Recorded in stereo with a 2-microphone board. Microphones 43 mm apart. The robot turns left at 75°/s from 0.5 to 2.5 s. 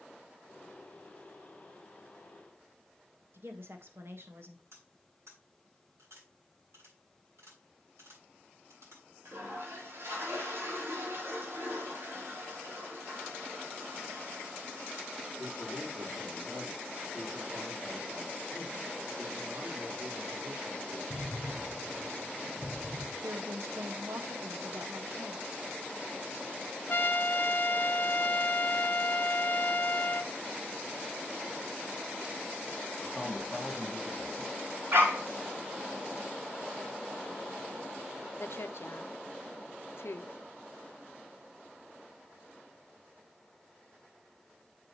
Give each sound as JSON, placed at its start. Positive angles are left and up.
{"t": 3.3, "sound": "a woman speaking", "side_deg": -60, "distance_m": 1.6}
{"t": 4.7, "sound": "cutlery clinking", "side_deg": -80, "distance_m": 6.0}
{"t": 9.2, "sound": "a toilet flushing", "side_deg": -60, "distance_m": 4.0}
{"t": 15.4, "sound": "a man speaking", "side_deg": -85, "distance_m": 4.0}
{"t": 21.1, "sound": "an explosion", "side_deg": -40, "distance_m": 0.7}
{"t": 23.2, "sound": "a woman speaking", "side_deg": -80, "distance_m": 0.8}
{"t": 26.9, "sound": "a trumpet", "side_deg": 50, "distance_m": 0.6}
{"t": 33.0, "sound": "a man speaking", "side_deg": 10, "distance_m": 2.0}
{"t": 34.9, "sound": "a dog barking", "side_deg": -60, "distance_m": 3.0}
{"t": 38.4, "sound": "a woman speaking", "side_deg": 65, "distance_m": 0.7}